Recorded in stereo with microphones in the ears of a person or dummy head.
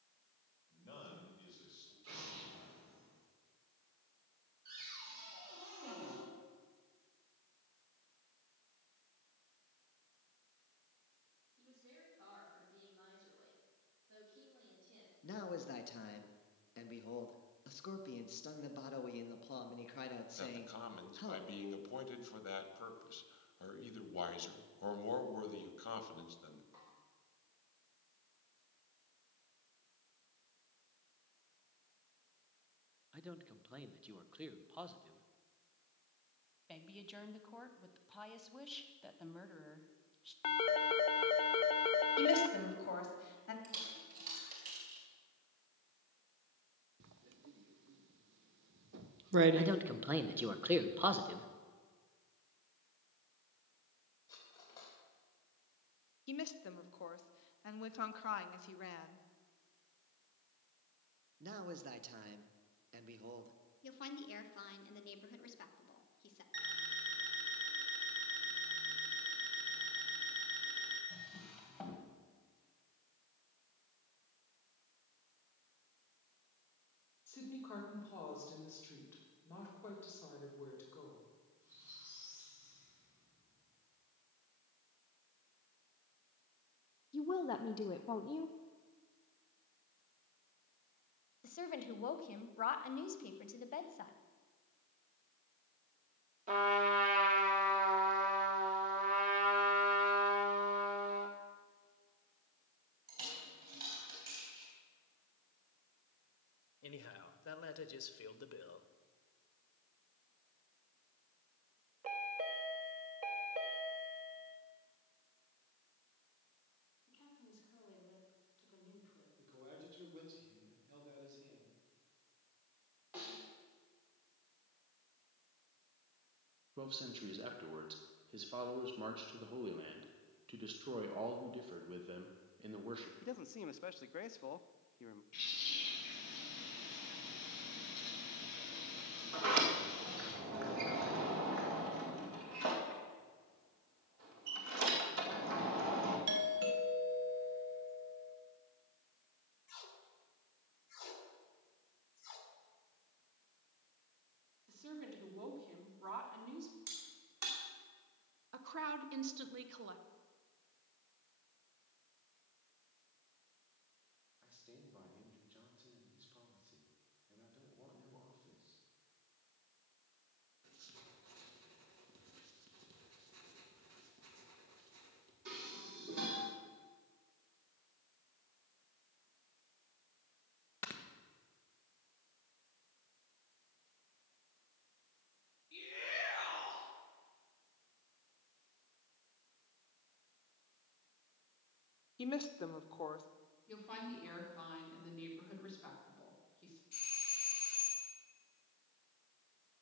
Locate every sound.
0.7 s a man speaking: 15° left (ahead or behind), 5.5 m
2.0 s an explosion: 90° right, 4 m
4.7 s a cupboard door: 60° right (ahead or behind), 5.5 m
11.6 s a woman speaking: 75° right (ahead or behind), 6 m
15.2 s a man speaking: 45° left (ahead or behind), 0.8 m
20.4 s a man speaking: 70° left (ahead or behind), 1.6 m
26.7 s a snare drum: 25° right (ahead or behind), 5 m
33.1 s a man speaking: 15° right (ahead or behind), 0.7 m
36.7 s a woman speaking: 10° left (ahead or behind), 1.1 m
40.4 s a phone ringing: 20° left (ahead or behind), 0.6 m
42.2 s a woman speaking: 50° left (ahead or behind), 3 m
43.6 s a dropped coin: 55° right (ahead or behind), 2.5 m
47.0 s writing: 70° right (ahead or behind), 0.7 m
49.6 s a man speaking: 20° right (ahead or behind), 1.0 m
54.3 s cutlery clinking: 10° left (ahead or behind), 3.5 m
56.3 s a woman speaking: 60° left (ahead or behind), 0.8 m
61.4 s a man speaking: 50° right (ahead or behind), 0.7 m
63.8 s a woman speaking: 45° left (ahead or behind), 1.5 m
66.5 s an alarm clock: 30° right (ahead or behind), 1.3 m
71.1 s a drawer: 5° right (ahead or behind), 2 m
77.3 s a woman speaking: 5° left (ahead or behind), 3 m
81.6 s a squeak: 15° right (ahead or behind), 6 m
87.1 s a woman speaking: 20° left (ahead or behind), 0.5 m
91.4 s a woman speaking: 55° left (ahead or behind), 0.9 m
96.5 s a trumpet: 30° right (ahead or behind), 1.4 m
103.1 s a dropped coin: 35° right (ahead or behind), 3.5 m
106.8 s a man speaking: 70° left (ahead or behind), 1.1 m
112.0 s a chime: 35° right (ahead or behind), 1.2 m
117.1 s a woman speaking: 30° left (ahead or behind), 3.5 m
119.4 s a man speaking: 55° right (ahead or behind), 4 m
123.1 s a snare drum: 20° right (ahead or behind), 5 m
126.8 s a man speaking: 35° right (ahead or behind), 0.9 m
133.2 s a man speaking: 50° left (ahead or behind), 0.5 m
135.3 s a bird: 40° left (ahead or behind), 6.5 m
139.3 s a sliding door: 65° right (ahead or behind), 2.5 m
146.3 s a doorbell: 55° right (ahead or behind), 1.5 m
149.7 s tape being pulled: 45° left (ahead or behind), 2.5 m
154.7 s a woman speaking: 45° right (ahead or behind), 2 m
156.9 s a crack: 45° right (ahead or behind), 3 m
158.5 s a woman speaking: 75° right (ahead or behind), 1.0 m
164.4 s a man speaking: 15° right (ahead or behind), 3.5 m
170.6 s writing: 75° right (ahead or behind), 2.5 m
175.4 s dishes clattering: 50° right (ahead or behind), 2.5 m
180.8 s snoring: 5° left (ahead or behind), 1.1 m
185.7 s a shout: 20° left (ahead or behind), 3 m
192.2 s a woman speaking: 35° left (ahead or behind), 0.7 m
193.7 s a woman speaking: centre (ahead or behind), 3.5 m
196.9 s a doorbell: 40° left (ahead or behind), 6 m